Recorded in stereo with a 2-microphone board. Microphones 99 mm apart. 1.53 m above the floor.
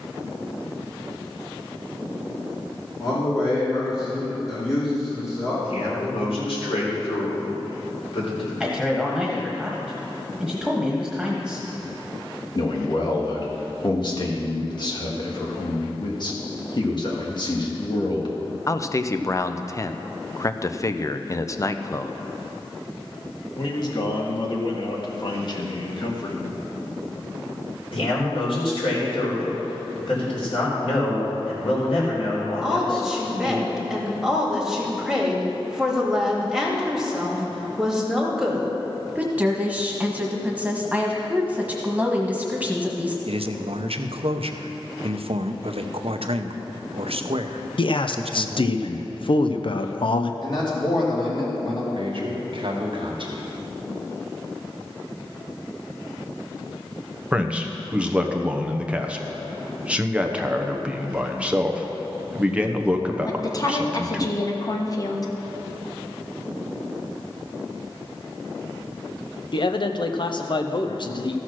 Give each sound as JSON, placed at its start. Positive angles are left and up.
{"t": 3.0, "sound": "a man speaking", "side_deg": 35, "distance_m": 4.0}
{"t": 5.6, "sound": "a man speaking", "side_deg": 85, "distance_m": 4.0}
{"t": 8.6, "sound": "a man speaking", "side_deg": 0, "distance_m": 1.4}
{"t": 12.6, "sound": "a man speaking", "side_deg": 50, "distance_m": 2.0}
{"t": 18.7, "sound": "a man speaking", "side_deg": 30, "distance_m": 0.6}
{"t": 23.6, "sound": "a man speaking", "side_deg": 50, "distance_m": 1.8}
{"t": 27.9, "sound": "a man speaking", "side_deg": 65, "distance_m": 4.0}
{"t": 32.6, "sound": "a woman speaking", "side_deg": -5, "distance_m": 2.5}
{"t": 39.1, "sound": "a woman speaking", "side_deg": -10, "distance_m": 1.4}
{"t": 43.3, "sound": "a man speaking", "side_deg": -75, "distance_m": 0.7}
{"t": 47.8, "sound": "a man speaking", "side_deg": 60, "distance_m": 0.6}
{"t": 50.4, "sound": "a man speaking", "side_deg": 50, "distance_m": 3.0}
{"t": 51.9, "sound": "a man speaking", "side_deg": -60, "distance_m": 1.8}
{"t": 57.3, "sound": "a man speaking", "side_deg": -15, "distance_m": 1.0}
{"t": 63.2, "sound": "a woman speaking", "side_deg": 40, "distance_m": 1.3}
{"t": 69.5, "sound": "a man speaking", "side_deg": 50, "distance_m": 0.8}